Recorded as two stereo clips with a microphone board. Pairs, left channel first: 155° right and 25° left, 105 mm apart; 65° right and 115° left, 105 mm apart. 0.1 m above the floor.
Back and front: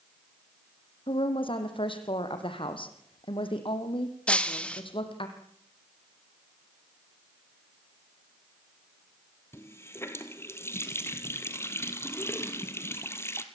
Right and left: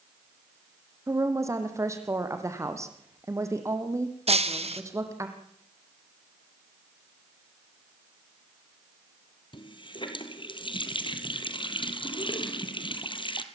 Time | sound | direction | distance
1.1 | a woman speaking | 170° left | 4.5 m
4.3 | breaking glass | 125° left | 3 m
9.5 | a running tap | 95° right | 2 m